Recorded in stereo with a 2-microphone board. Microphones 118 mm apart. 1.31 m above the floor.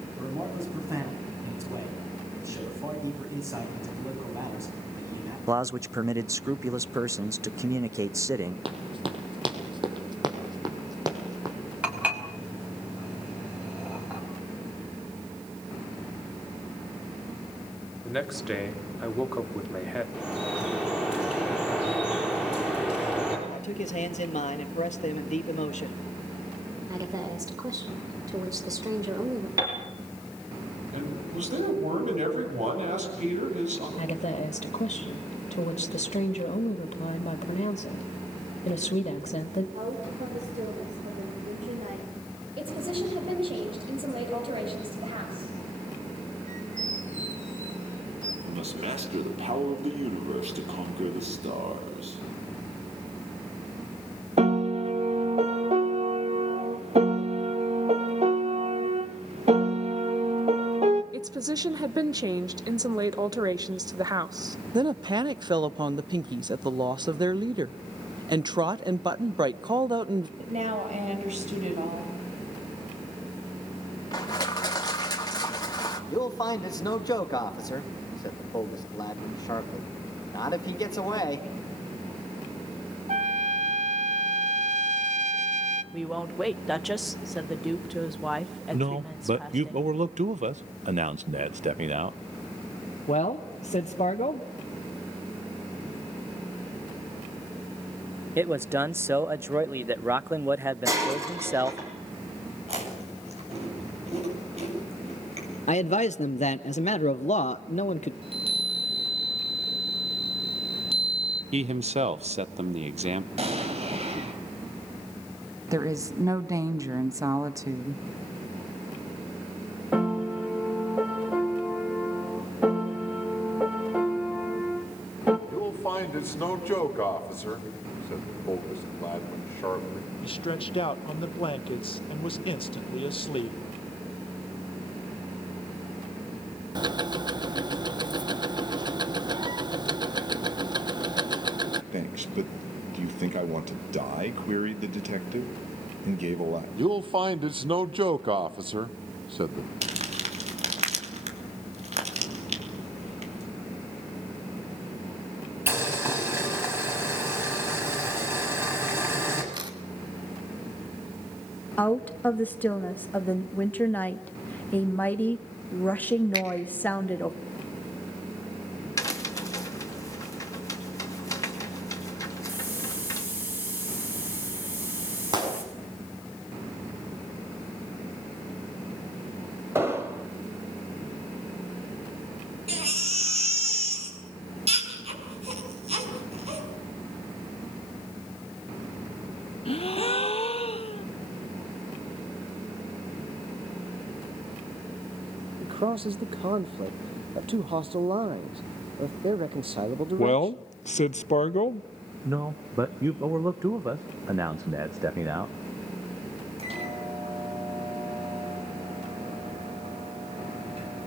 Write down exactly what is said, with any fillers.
Remark was profound in its way. It showed a far deeper insight into political matters. Laws which permitted scrupulous persons to communicate sitting The next day, I woke up with my head. I took his hands in mine and pressed them in deep emotion. Agatha asked a question, to which the stranger only replied. And was there a worm in every one? Asked Peter, his uncle. Agatha asked a question, to which the stranger only replied by pronouncing, in a sweet accent, that out upon the stillness of the wintry night. Its position had been changed and some late alterations to the house. We must master the power of the universe to conquer the stars. Its position had been changed in some late alterations to the house. Then a panic fell upon the Pinkies at the loss of their leader, and Trot and Button Bright called out and... Now I understood it all. You'll find it's no joke, officer, said the boldest Latin sharply. Not if he gets away. We won't wait, Duchess, said the Duke to his wife. At no, but you've eight. overlooked two of us, announced Ned, stepping out. Well, said Spargo. It was done so adroitly that Rockland would have been killed himself. I advised them that, as a matter of law, no one could... He himself set them the example. There is no danger in solitude. You'll find it's no joke, officer, said the boldest Gladwin sharply. He stretched out on the blankets and was instantly asleep. Thanks, but do you think I want to die? Queried the detective, and gave a laugh. You'll find it's no joke, officer, said the... Out of the stillness of the winter night, a mighty rushing noise sounded over. Crosses the conflict of two hostile lines with irreconcilable directions. Well, said Spargo. No, but you've overlooked two of us, announced Ned, stepping out.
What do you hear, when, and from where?
0.2 s a man speaking: 25° right (ahead or behind), 8.5 m
5.5 s a man speaking: 25° right (ahead or behind), 0.7 m
8.7 s running footsteps: 50° right (ahead or behind), 3.5 m; by 11.6 s 30° right (ahead or behind), 4 m
11.8 s dishes clattering: 10° right (ahead or behind), 5 m
18.0 s a man speaking: centre (ahead or behind), 2 m
20.1 s dripping: 5° right (ahead or behind), 10 m
23.5 s a man speaking: 85° left, 1.9 m
26.9 s a woman speaking: 30° right (ahead or behind), 4.5 m
29.6 s a piano: 30° right (ahead or behind), 6 m
30.9 s a man speaking: 85° right, 9.5 m
34.0 s a woman speaking: 70° left (ahead or behind), 2.5 m
39.8 s a woman speaking: 80° right, 6 m
42.6 s a woman speaking: 50° right (ahead or behind), 7 m
46.5 s a squeak: 80° right, 3 m
48.4 s a man speaking: 65° right (ahead or behind), 4 m
54.4 s a piano: 65° right (ahead or behind), 1.6 m
61.1 s a woman speaking: 35° right (ahead or behind), 1.2 m
64.7 s a woman speaking: 40° right (ahead or behind), 0.8 m
70.4 s a woman speaking: 75° right (ahead or behind), 6 m
74.1 s crushing: 35° left (ahead or behind), 2.5 m
76.1 s a man speaking: 35° left (ahead or behind), 2.5 m
83.1 s a trumpet: 90° right, 0.8 m
85.9 s a woman speaking: centre (ahead or behind), 1.3 m
88.7 s a man speaking: 85° right, 0.7 m
93.1 s a man speaking: 75° left (ahead or behind), 1.5 m
98.4 s a man speaking: 20° right (ahead or behind), 0.6 m
100.8 s breaking glass: 25° right (ahead or behind), 4.5 m
102.7 s chewing: 65° right (ahead or behind), 9 m
105.7 s a man speaking: 80° left, 0.8 m
108.2 s a chime: 55° right (ahead or behind), 3 m
111.5 s a man speaking: 65° right (ahead or behind), 1.0 m
113.4 s an explosion: 60° right (ahead or behind), 3.5 m
115.7 s a woman speaking: 30° right (ahead or behind), 1.4 m
119.9 s a piano: 10° right (ahead or behind), 3 m
125.5 s a man speaking: 20° left (ahead or behind), 5 m
130.2 s a man speaking: 50° left (ahead or behind), 1.4 m
136.8 s ticking: 40° right (ahead or behind), 0.7 m
141.9 s a man speaking: 85° right, 1.6 m
146.8 s a man speaking: 45° right (ahead or behind), 0.8 m
149.8 s crumpling: 65° right (ahead or behind), 3 m
155.7 s boiling: 20° right (ahead or behind), 7 m
159.5 s a camera shutter: 40° right (ahead or behind), 3 m
161.8 s a woman speaking: 15° left (ahead or behind), 1.8 m
166.3 s a finger snap: 40° right (ahead or behind), 3 m
169.0 s a crack: 30° left (ahead or behind), 2.5 m
172.5 s a hiss: 15° right (ahead or behind), 8 m
175.3 s a gunshot: 35° right (ahead or behind), 7.5 m
179.8 s an explosion: 20° right (ahead or behind), 3 m
182.7 s a baby crying: 60° right (ahead or behind), 7 m
189.7 s a gasp: 55° left (ahead or behind), 0.8 m
195.6 s a man speaking: 50° right (ahead or behind), 0.5 m
200.2 s a man speaking: 75° left (ahead or behind), 0.6 m
202.2 s a man speaking: 25° right (ahead or behind), 0.9 m
206.6 s a microwave: 60° right (ahead or behind), 7.5 m